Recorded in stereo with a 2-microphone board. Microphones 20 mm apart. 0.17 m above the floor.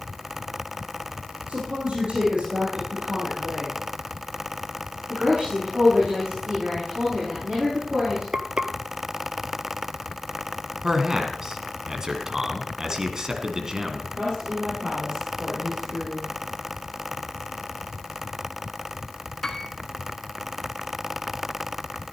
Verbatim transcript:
Suppose you take us back to Peconic Bay. The Grove leaned over Joyce's leader and told her that never before had... Perhaps, answered Tom, as he accepted the gem. Trust in my promise, for it is true.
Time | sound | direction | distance
1.5 | a woman speaking | 70° right (ahead or behind) | 5 m
5.1 | a woman speaking | 75° right (ahead or behind) | 7.5 m
8.3 | frying | 75° right (ahead or behind) | 0.7 m
10.8 | a man speaking | 30° right (ahead or behind) | 1.5 m
14.1 | a woman speaking | 40° right (ahead or behind) | 4.5 m
19.4 | a piano | 20° left (ahead or behind) | 1.0 m